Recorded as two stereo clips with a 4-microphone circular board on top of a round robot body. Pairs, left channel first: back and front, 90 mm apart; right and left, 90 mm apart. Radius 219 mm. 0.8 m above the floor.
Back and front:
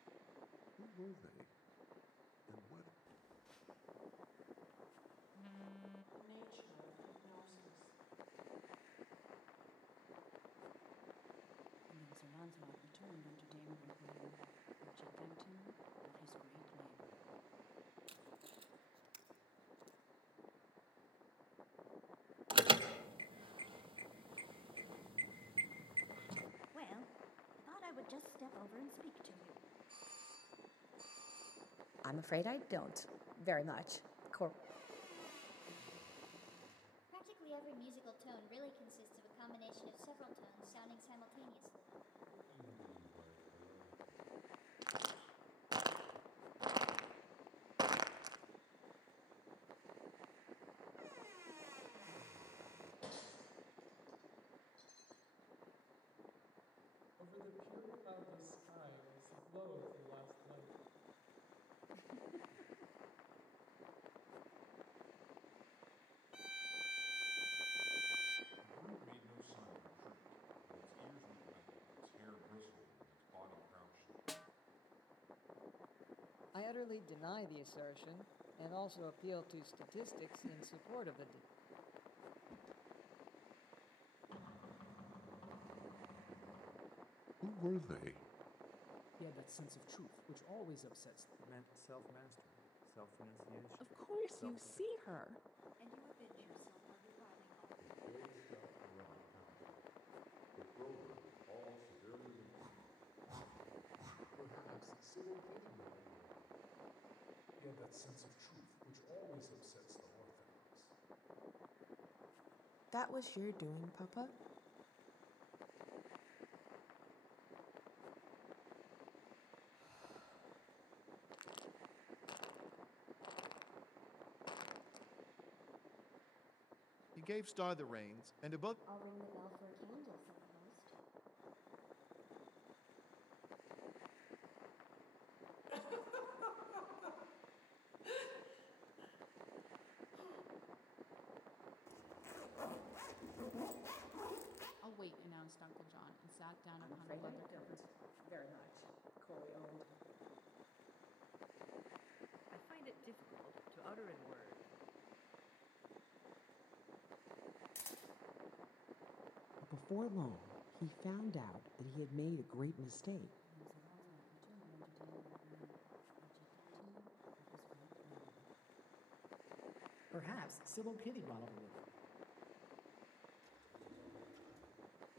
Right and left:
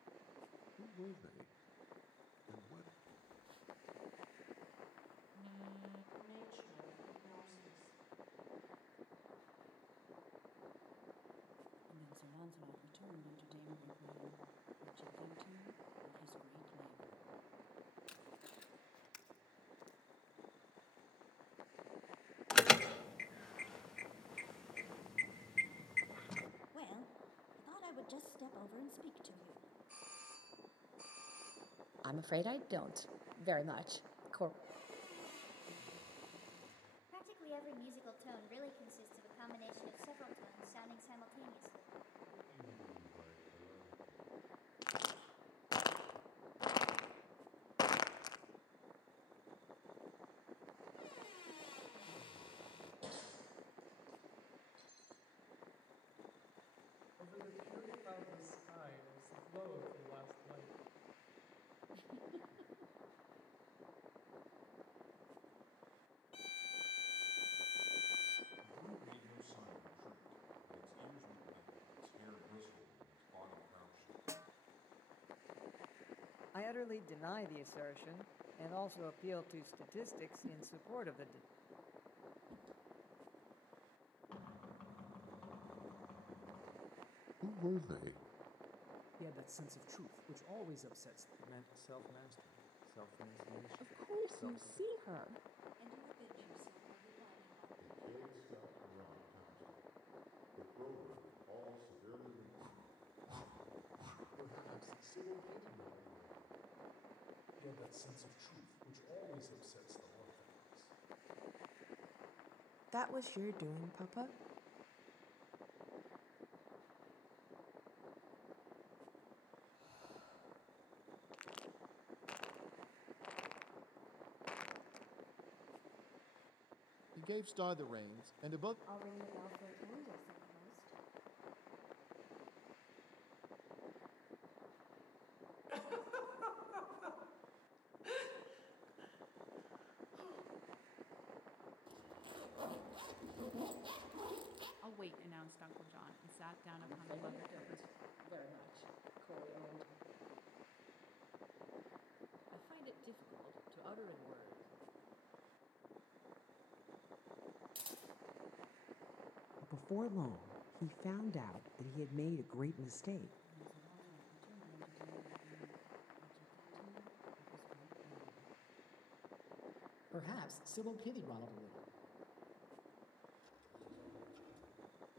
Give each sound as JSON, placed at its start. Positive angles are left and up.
{"t": 0.8, "sound": "a man speaking", "azimuth_deg": -135, "distance_m": 1.2}
{"t": 3.1, "sound": "a phone buzzing", "azimuth_deg": 95, "distance_m": 1.7}
{"t": 6.1, "sound": "a woman speaking", "azimuth_deg": -150, "distance_m": 8.0}
{"t": 11.9, "sound": "a woman speaking", "azimuth_deg": 95, "distance_m": 1.6}
{"t": 18.1, "sound": "tape being pulled", "azimuth_deg": -10, "distance_m": 1.2}
{"t": 22.5, "sound": "an alarm", "azimuth_deg": -10, "distance_m": 1.3}
{"t": 26.7, "sound": "a woman speaking", "azimuth_deg": -105, "distance_m": 2.0}
{"t": 29.9, "sound": "a doorbell", "azimuth_deg": 20, "distance_m": 6.0}
{"t": 32.0, "sound": "a woman speaking", "azimuth_deg": 125, "distance_m": 0.7}
{"t": 34.6, "sound": "a squeak", "azimuth_deg": 100, "distance_m": 7.5}
{"t": 37.1, "sound": "a woman speaking", "azimuth_deg": -155, "distance_m": 3.0}
{"t": 42.3, "sound": "a man speaking", "azimuth_deg": 10, "distance_m": 4.0}
{"t": 44.8, "sound": "a crack", "azimuth_deg": -45, "distance_m": 0.7}
{"t": 50.9, "sound": "a squeak", "azimuth_deg": -65, "distance_m": 0.7}
{"t": 53.0, "sound": "breaking glass", "azimuth_deg": 100, "distance_m": 5.0}
{"t": 57.2, "sound": "a woman speaking", "azimuth_deg": 20, "distance_m": 6.5}
{"t": 61.9, "sound": "a giggle", "azimuth_deg": 120, "distance_m": 0.6}
{"t": 66.3, "sound": "a violin", "azimuth_deg": -85, "distance_m": 1.8}
{"t": 68.6, "sound": "a man speaking", "azimuth_deg": 70, "distance_m": 5.0}
{"t": 74.3, "sound": "a snare drum", "azimuth_deg": 90, "distance_m": 0.6}
{"t": 76.5, "sound": "a man speaking", "azimuth_deg": -155, "distance_m": 0.7}
{"t": 80.4, "sound": "a whoosh", "azimuth_deg": 95, "distance_m": 0.9}
{"t": 84.3, "sound": "knocking", "azimuth_deg": -170, "distance_m": 6.5}
{"t": 87.4, "sound": "a man speaking", "azimuth_deg": 95, "distance_m": 1.0}
{"t": 89.2, "sound": "a man speaking", "azimuth_deg": 145, "distance_m": 0.8}
{"t": 91.4, "sound": "a man speaking", "azimuth_deg": -125, "distance_m": 1.5}
{"t": 93.8, "sound": "a woman speaking", "azimuth_deg": 90, "distance_m": 0.6}
{"t": 95.8, "sound": "a woman speaking", "azimuth_deg": 105, "distance_m": 3.5}
{"t": 97.8, "sound": "a man speaking", "azimuth_deg": 125, "distance_m": 3.5}
{"t": 102.6, "sound": "a whoosh", "azimuth_deg": 50, "distance_m": 3.5}
{"t": 104.4, "sound": "a man speaking", "azimuth_deg": -130, "distance_m": 4.0}
{"t": 107.6, "sound": "a man speaking", "azimuth_deg": -135, "distance_m": 5.0}
{"t": 112.9, "sound": "a woman speaking", "azimuth_deg": 140, "distance_m": 1.0}
{"t": 119.7, "sound": "breathing", "azimuth_deg": 95, "distance_m": 9.5}
{"t": 121.3, "sound": "a crack", "azimuth_deg": -165, "distance_m": 1.0}
{"t": 127.2, "sound": "a man speaking", "azimuth_deg": 90, "distance_m": 0.7}
{"t": 128.9, "sound": "a woman speaking", "azimuth_deg": 35, "distance_m": 1.7}
{"t": 135.7, "sound": "a giggle", "azimuth_deg": 170, "distance_m": 2.5}
{"t": 141.9, "sound": "a zipper", "azimuth_deg": 115, "distance_m": 1.9}
{"t": 144.8, "sound": "a woman speaking", "azimuth_deg": 155, "distance_m": 1.5}
{"t": 146.8, "sound": "a woman speaking", "azimuth_deg": 120, "distance_m": 1.9}
{"t": 152.5, "sound": "a man speaking", "azimuth_deg": 105, "distance_m": 1.7}
{"t": 157.8, "sound": "a camera shutter", "azimuth_deg": 115, "distance_m": 3.5}
{"t": 159.6, "sound": "a woman speaking", "azimuth_deg": -145, "distance_m": 0.5}
{"t": 163.4, "sound": "a woman speaking", "azimuth_deg": 50, "distance_m": 6.0}
{"t": 170.1, "sound": "a man speaking", "azimuth_deg": -120, "distance_m": 1.8}
{"t": 173.4, "sound": "a drawer", "azimuth_deg": 50, "distance_m": 8.5}